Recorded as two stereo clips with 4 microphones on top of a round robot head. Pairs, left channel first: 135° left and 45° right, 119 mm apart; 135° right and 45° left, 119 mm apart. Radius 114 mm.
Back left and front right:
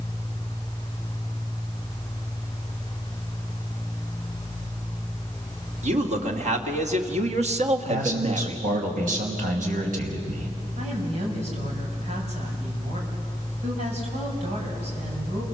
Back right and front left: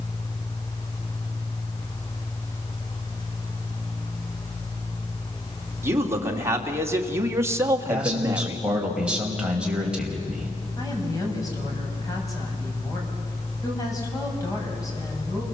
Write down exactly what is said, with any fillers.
You look unhappy as if you yourself had been Asking so married. bartleby sometimes irritated me. I am the youngest daughter of Patsai the Immortal, who has twelve daughters and ruled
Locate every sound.
5.8 s a man speaking: 25° right, 3 m
7.9 s a man speaking: 40° right, 4.5 m
10.8 s a woman speaking: 75° right, 6 m